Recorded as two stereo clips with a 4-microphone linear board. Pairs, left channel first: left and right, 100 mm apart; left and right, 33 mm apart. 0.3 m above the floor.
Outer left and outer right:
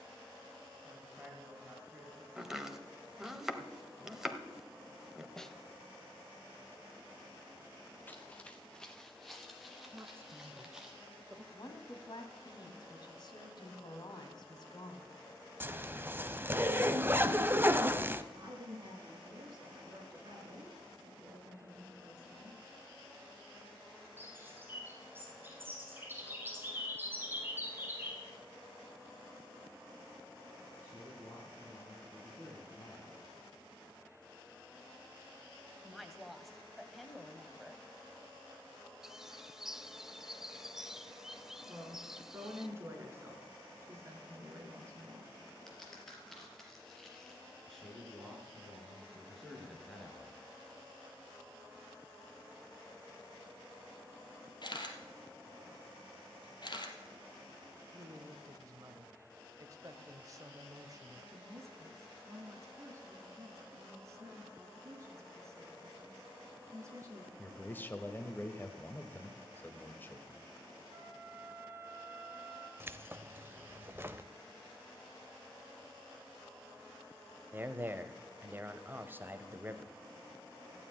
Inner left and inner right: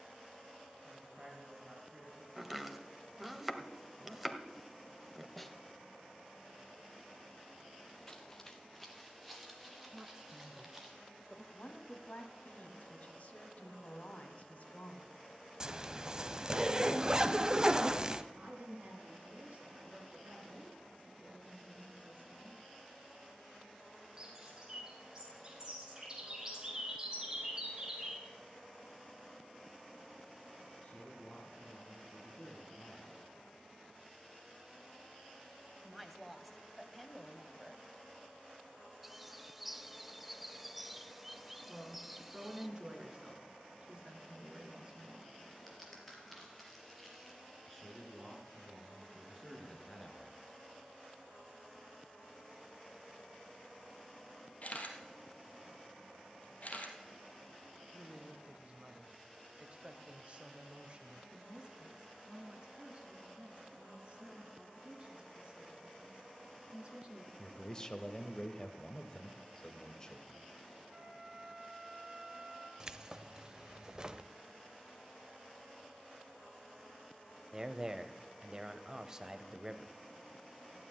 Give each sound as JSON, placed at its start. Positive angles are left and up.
{"t": 0.8, "sound": "a man speaking", "side_deg": -15, "distance_m": 3.0}
{"t": 2.4, "sound": "chopping", "side_deg": -5, "distance_m": 1.4}
{"t": 5.4, "sound": "a snare drum", "side_deg": 5, "distance_m": 0.9}
{"t": 8.1, "sound": "footsteps", "side_deg": 20, "distance_m": 1.3}
{"t": 9.9, "sound": "a woman speaking", "side_deg": -25, "distance_m": 1.0}
{"t": 11.5, "sound": "a woman speaking", "side_deg": 45, "distance_m": 2.5}
{"t": 15.6, "sound": "a zipper", "side_deg": -20, "distance_m": 0.7}
{"t": 18.4, "sound": "a woman speaking", "side_deg": -45, "distance_m": 5.0}
{"t": 24.2, "sound": "a bird", "side_deg": -20, "distance_m": 4.0}
{"t": 30.8, "sound": "a man speaking", "side_deg": 25, "distance_m": 3.5}
{"t": 35.8, "sound": "a woman speaking", "side_deg": 0, "distance_m": 1.4}
{"t": 39.0, "sound": "a bird", "side_deg": -5, "distance_m": 0.6}
{"t": 41.7, "sound": "a woman speaking", "side_deg": -25, "distance_m": 4.0}
{"t": 45.7, "sound": "a crack", "side_deg": 5, "distance_m": 4.5}
{"t": 47.7, "sound": "a man speaking", "side_deg": 5, "distance_m": 4.0}
{"t": 54.6, "sound": "a camera shutter", "side_deg": 50, "distance_m": 2.5}
{"t": 57.9, "sound": "a woman speaking", "side_deg": -35, "distance_m": 1.2}
{"t": 61.3, "sound": "a woman speaking", "side_deg": -30, "distance_m": 3.0}
{"t": 67.4, "sound": "a man speaking", "side_deg": 20, "distance_m": 1.5}
{"t": 70.9, "sound": "a flute", "side_deg": -30, "distance_m": 2.5}
{"t": 72.8, "sound": "keys jangling", "side_deg": -25, "distance_m": 0.6}
{"t": 77.5, "sound": "a man speaking", "side_deg": -20, "distance_m": 1.0}